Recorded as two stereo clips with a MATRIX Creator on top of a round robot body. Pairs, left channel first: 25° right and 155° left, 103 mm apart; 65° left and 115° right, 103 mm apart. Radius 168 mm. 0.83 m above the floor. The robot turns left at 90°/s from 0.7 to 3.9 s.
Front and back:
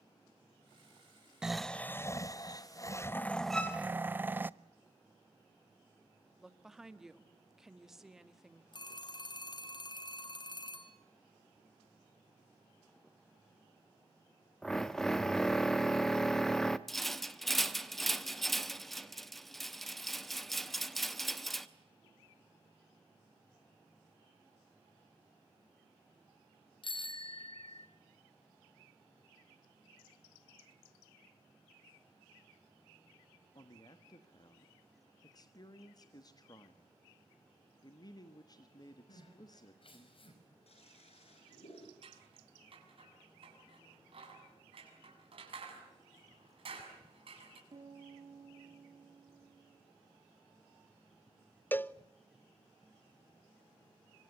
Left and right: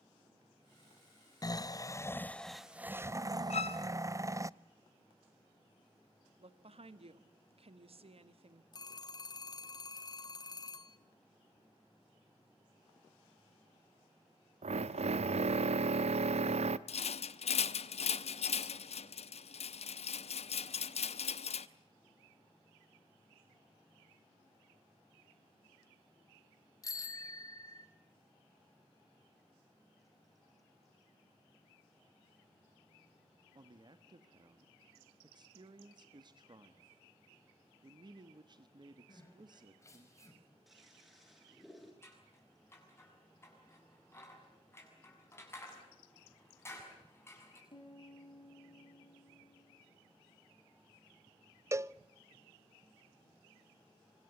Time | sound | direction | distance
1.4 | snoring | 80° left | 0.8 m
3.5 | a violin | 65° left | 0.9 m
6.4 | a woman speaking | 115° right | 1.9 m
8.7 | a phone ringing | 20° left | 1.4 m
14.6 | a drill | 105° right | 0.7 m
16.9 | a rattle | 65° left | 1.0 m
26.8 | a bicycle bell | 15° left | 2.5 m
33.5 | a man speaking | 70° right | 1.4 m
39.1 | crying | 5° left | 5.5 m
40.7 | a toilet flushing | 25° right | 7.5 m
42.0 | scissors | 130° left | 7 m
47.7 | a piano | 110° left | 5 m
51.7 | a cowbell | 75° right | 0.8 m